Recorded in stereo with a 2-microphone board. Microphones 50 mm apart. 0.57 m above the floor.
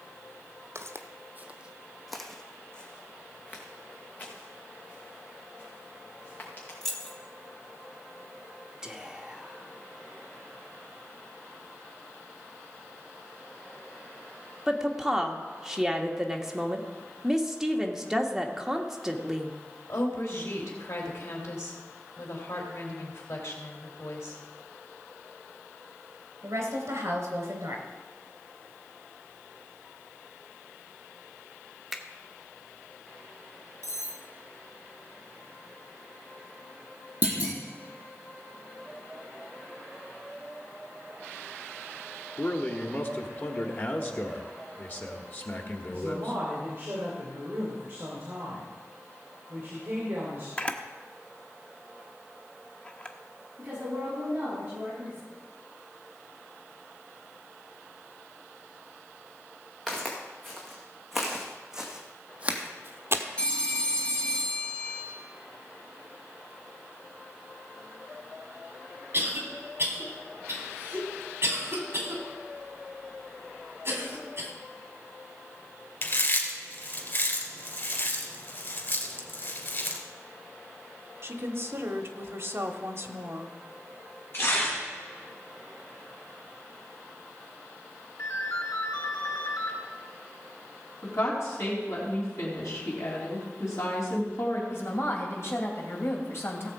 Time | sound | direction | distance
0.8 | footsteps | 60° right (ahead or behind) | 1.0 m
6.8 | keys jangling | 10° left (ahead or behind) | 1.6 m
8.8 | whispering | 15° right (ahead or behind) | 1.2 m
14.7 | a woman speaking | 5° right (ahead or behind) | 1.3 m
19.9 | a woman speaking | 65° left (ahead or behind) | 3 m
26.4 | a woman speaking | 65° right (ahead or behind) | 3 m
31.9 | a finger snap | centre (ahead or behind) | 1.0 m
33.8 | cutlery clinking | 75° right (ahead or behind) | 2 m
37.2 | a clunk | 30° right (ahead or behind) | 3 m
42.4 | a man speaking | 40° left (ahead or behind) | 1.4 m
45.9 | a woman speaking | 40° right (ahead or behind) | 2.5 m
50.6 | a camera shutter | 20° left (ahead or behind) | 0.8 m
53.6 | a woman speaking | 30° right (ahead or behind) | 5.5 m
59.9 | footsteps | 5° left (ahead or behind) | 4 m
63.4 | a phone ringing | 20° left (ahead or behind) | 5.5 m
69.1 | a cough | 45° right (ahead or behind) | 4 m
76.0 | chewing | 45° left (ahead or behind) | 2 m
81.2 | a woman speaking | 50° right (ahead or behind) | 1.3 m
84.3 | tearing paper | 50° left (ahead or behind) | 5 m
88.2 | a ringtone | 70° left (ahead or behind) | 2.5 m
91.0 | a woman speaking | 65° left (ahead or behind) | 4 m
94.7 | a woman speaking | 50° left (ahead or behind) | 2.5 m